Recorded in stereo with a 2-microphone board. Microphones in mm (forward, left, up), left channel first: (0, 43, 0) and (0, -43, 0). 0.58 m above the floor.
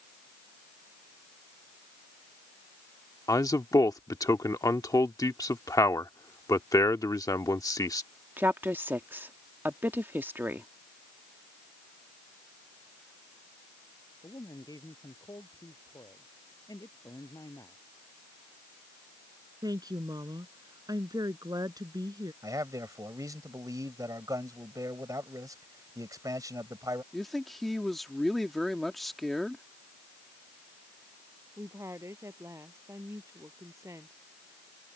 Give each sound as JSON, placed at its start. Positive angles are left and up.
{"t": 3.3, "sound": "a man speaking", "side_deg": 45}
{"t": 8.4, "sound": "a woman speaking", "side_deg": -25}
{"t": 14.2, "sound": "a man speaking", "side_deg": 50}
{"t": 19.6, "sound": "a woman speaking", "side_deg": -50}
{"t": 22.4, "sound": "a man speaking", "side_deg": -45}
{"t": 27.1, "sound": "a man speaking", "side_deg": 0}
{"t": 31.6, "sound": "a woman speaking", "side_deg": -35}